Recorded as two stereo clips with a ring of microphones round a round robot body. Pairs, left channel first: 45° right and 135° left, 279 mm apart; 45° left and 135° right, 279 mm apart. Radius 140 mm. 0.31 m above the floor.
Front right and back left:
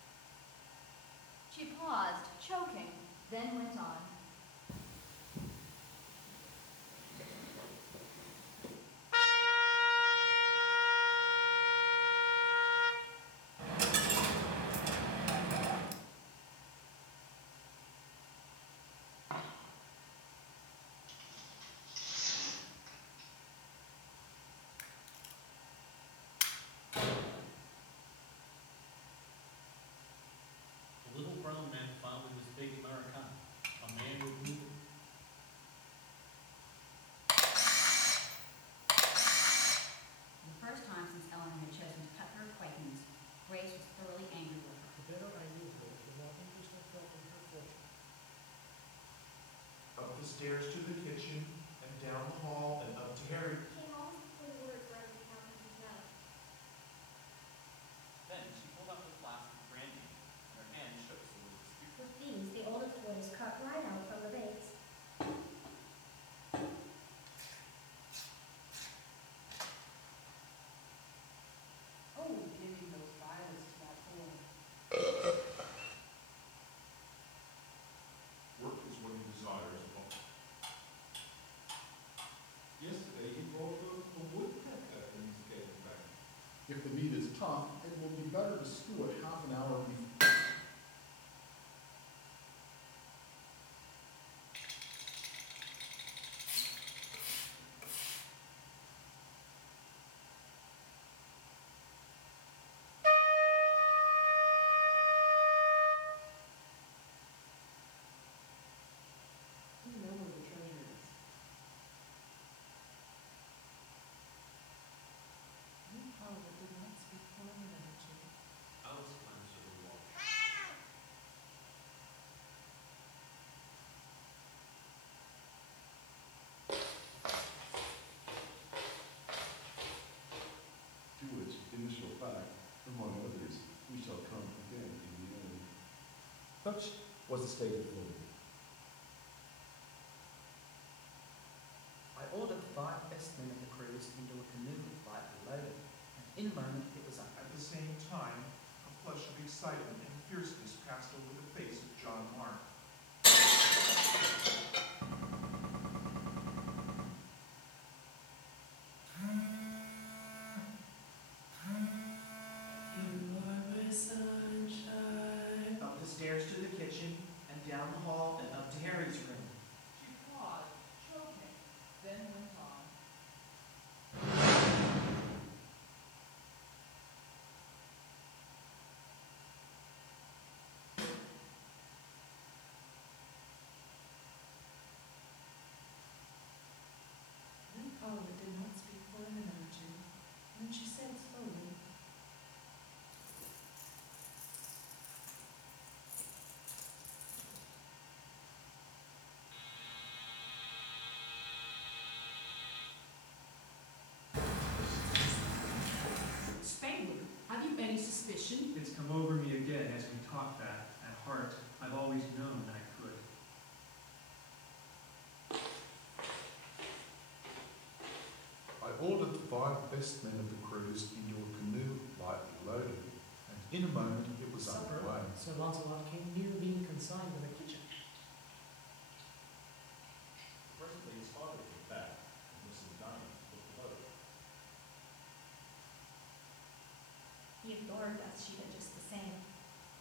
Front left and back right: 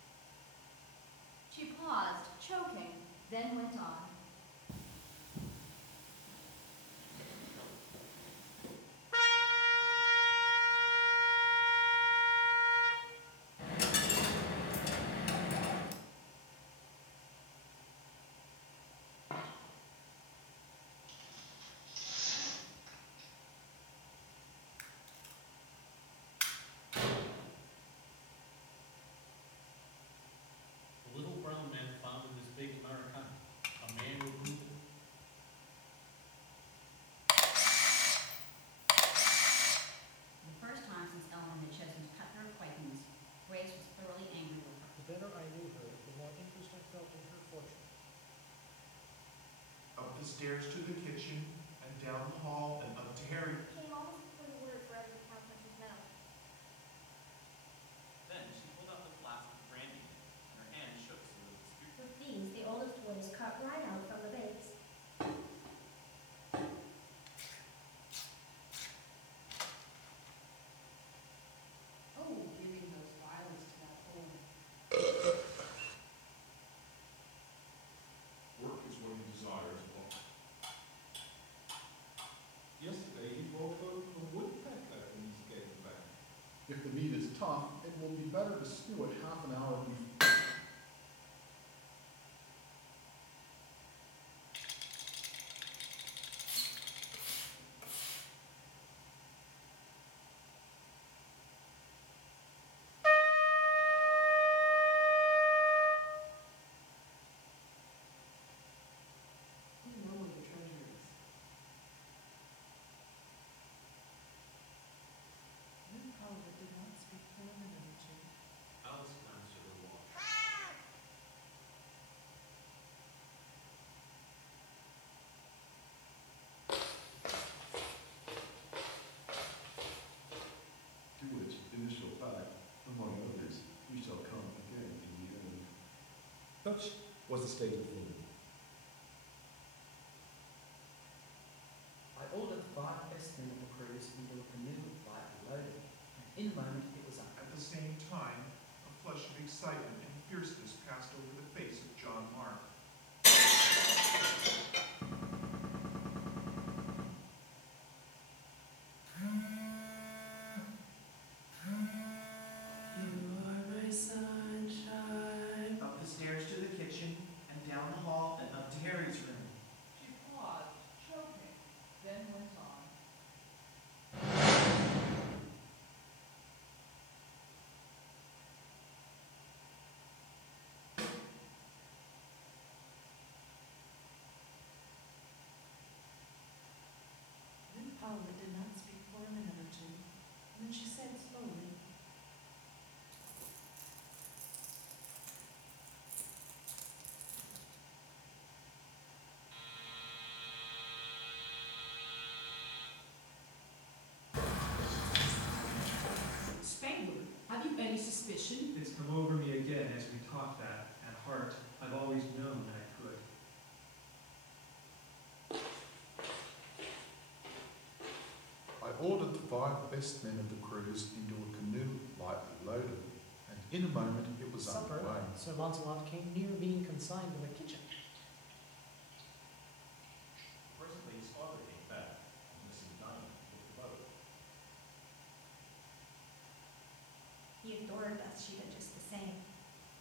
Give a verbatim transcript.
She paused, choking, then went on. The little brown man found in this big Americana, a man with breathing. The first time since Eleanor had chosen to cut her acquaintance, Grace was thoroughly angry with her. The better I knew her, the more interest I felt in her fortune. Up the stairs to the kitchen, and down the hall, and up to Harry. Came almost before the words were out of the cowpuncher's mouth. Then she pulled out the flask of brandy, and her hand shook so it was discreet. With these, the oldest wood is cut right out from the base. Oh, giving those violets to that poor. Work is what he desires. Yesterday he brought a, a woodpecker and he's getting back. If the meat is tough, it will be better to stew it half an hour before. You know where the treasure is. Miss Paula did not speak for a minute or two. Alice glanced at her watch. To which initial fact, among others, we shall come again in the end. Such was the state of things. I ordered five best men of the crews into a canoe lightly loaded, and in a moment it was up. At the same time, a flush of excitement and fierceness passed over the face of John Mark. Sunshine. Up the stairs to the kitchen, and down the hall, and up to Harry's room. She paused, choking, then went on. Then Paula did not speak for a minute or two, and then she said slowly, Spangler, have you any suspicion? It's come over me again as we talk that, at heart, I've always known that I could. I ordered the five best men of the crews into a canoe lightly loaded, and in a moment it was underway. Sir Lancelot came near being consigned to the kitchen. Presently his father came back, and Missus Diamond took the boat. He adored Bathsheba just the same.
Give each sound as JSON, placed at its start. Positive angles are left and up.
{"t": 1.5, "sound": "a woman speaking", "azimuth_deg": -135, "distance_m": 1.7}
{"t": 4.7, "sound": "cutlery clinking", "azimuth_deg": -170, "distance_m": 2.5}
{"t": 9.1, "sound": "a trumpet", "azimuth_deg": -35, "distance_m": 0.8}
{"t": 13.6, "sound": "a dropped coin", "azimuth_deg": 105, "distance_m": 0.6}
{"t": 19.3, "sound": "a dropped coin", "azimuth_deg": 115, "distance_m": 1.0}
{"t": 21.1, "sound": "tearing paper", "azimuth_deg": 155, "distance_m": 3.0}
{"t": 24.8, "sound": "a camera shutter", "azimuth_deg": -40, "distance_m": 1.0}
{"t": 26.9, "sound": "a door slam", "azimuth_deg": -125, "distance_m": 1.4}
{"t": 31.0, "sound": "a man speaking", "azimuth_deg": 85, "distance_m": 1.7}
{"t": 33.6, "sound": "a rattle", "azimuth_deg": 75, "distance_m": 0.5}
{"t": 37.3, "sound": "a camera shutter", "azimuth_deg": 35, "distance_m": 0.5}
{"t": 40.4, "sound": "a woman speaking", "azimuth_deg": -90, "distance_m": 1.9}
{"t": 45.0, "sound": "a man speaking", "azimuth_deg": 130, "distance_m": 1.1}
{"t": 50.0, "sound": "a man speaking", "azimuth_deg": -115, "distance_m": 2.5}
{"t": 53.6, "sound": "a woman speaking", "azimuth_deg": -90, "distance_m": 1.4}
{"t": 58.3, "sound": "a man speaking", "azimuth_deg": 60, "distance_m": 1.5}
{"t": 62.0, "sound": "a woman speaking", "azimuth_deg": 90, "distance_m": 2.0}
{"t": 65.2, "sound": "dishes clattering", "azimuth_deg": -115, "distance_m": 1.4}
{"t": 67.3, "sound": "tearing paper", "azimuth_deg": 55, "distance_m": 0.7}
{"t": 72.2, "sound": "a woman speaking", "azimuth_deg": -125, "distance_m": 2.0}
{"t": 74.9, "sound": "a bird", "azimuth_deg": -140, "distance_m": 0.6}
{"t": 78.6, "sound": "a man speaking", "azimuth_deg": 100, "distance_m": 3.0}
{"t": 80.1, "sound": "cutlery clinking", "azimuth_deg": 160, "distance_m": 3.0}
{"t": 82.8, "sound": "a man speaking", "azimuth_deg": -170, "distance_m": 3.0}
{"t": 86.7, "sound": "a man speaking", "azimuth_deg": -85, "distance_m": 1.0}
{"t": 90.2, "sound": "hammering", "azimuth_deg": 140, "distance_m": 0.6}
{"t": 94.5, "sound": "a rattle", "azimuth_deg": 40, "distance_m": 0.7}
{"t": 96.5, "sound": "a splash", "azimuth_deg": -10, "distance_m": 0.9}
{"t": 103.0, "sound": "a trumpet", "azimuth_deg": 140, "distance_m": 0.9}
{"t": 109.8, "sound": "a woman speaking", "azimuth_deg": 65, "distance_m": 2.5}
{"t": 115.9, "sound": "a woman speaking", "azimuth_deg": 75, "distance_m": 1.1}
{"t": 118.8, "sound": "a man speaking", "azimuth_deg": -165, "distance_m": 2.0}
{"t": 120.2, "sound": "a cat meowing", "azimuth_deg": -20, "distance_m": 0.5}
{"t": 126.7, "sound": "footsteps", "azimuth_deg": 70, "distance_m": 0.6}
{"t": 131.2, "sound": "a man speaking", "azimuth_deg": 65, "distance_m": 2.0}
{"t": 136.7, "sound": "a man speaking", "azimuth_deg": -115, "distance_m": 1.1}
{"t": 142.2, "sound": "a man speaking", "azimuth_deg": 45, "distance_m": 1.2}
{"t": 147.4, "sound": "a man speaking", "azimuth_deg": -150, "distance_m": 2.0}
{"t": 153.2, "sound": "breaking glass", "azimuth_deg": 10, "distance_m": 0.6}
{"t": 155.0, "sound": "a gunshot", "azimuth_deg": 130, "distance_m": 0.9}
{"t": 159.1, "sound": "a phone buzzing", "azimuth_deg": 105, "distance_m": 1.4}
{"t": 162.7, "sound": "singing", "azimuth_deg": -105, "distance_m": 2.5}
{"t": 165.8, "sound": "a man speaking", "azimuth_deg": 85, "distance_m": 2.5}
{"t": 169.9, "sound": "a woman speaking", "azimuth_deg": 175, "distance_m": 1.4}
{"t": 174.1, "sound": "a whoosh", "azimuth_deg": 135, "distance_m": 1.4}
{"t": 181.0, "sound": "a snare drum", "azimuth_deg": -115, "distance_m": 2.5}
{"t": 187.7, "sound": "a woman speaking", "azimuth_deg": -85, "distance_m": 1.4}
{"t": 193.1, "sound": "crumpling", "azimuth_deg": -125, "distance_m": 1.1}
{"t": 199.5, "sound": "a buzzer", "azimuth_deg": -125, "distance_m": 2.0}
{"t": 204.3, "sound": "a bird", "azimuth_deg": 85, "distance_m": 1.1}
{"t": 206.6, "sound": "a woman speaking", "azimuth_deg": 110, "distance_m": 2.5}
{"t": 208.7, "sound": "a man speaking", "azimuth_deg": -150, "distance_m": 2.5}
{"t": 215.5, "sound": "footsteps", "azimuth_deg": 160, "distance_m": 0.6}
{"t": 218.8, "sound": "a man speaking", "azimuth_deg": 135, "distance_m": 1.1}
{"t": 224.5, "sound": "a man speaking", "azimuth_deg": 140, "distance_m": 1.2}
{"t": 227.9, "sound": "keys jangling", "azimuth_deg": -170, "distance_m": 3.5}
{"t": 230.7, "sound": "a man speaking", "azimuth_deg": -160, "distance_m": 1.6}
{"t": 237.6, "sound": "a woman speaking", "azimuth_deg": -170, "distance_m": 1.7}